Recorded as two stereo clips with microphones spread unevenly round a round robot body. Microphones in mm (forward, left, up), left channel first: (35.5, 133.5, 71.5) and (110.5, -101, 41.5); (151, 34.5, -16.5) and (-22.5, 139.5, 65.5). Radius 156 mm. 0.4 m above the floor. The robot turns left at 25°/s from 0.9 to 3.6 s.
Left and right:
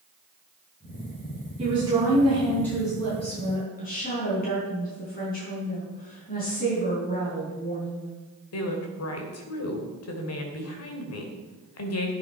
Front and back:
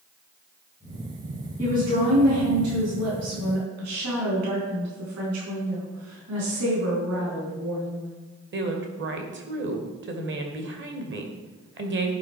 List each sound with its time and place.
1.6 s a woman speaking: 140° right, 5 m; by 8.1 s 170° left, 5 m
8.5 s a woman speaking: 110° left, 2 m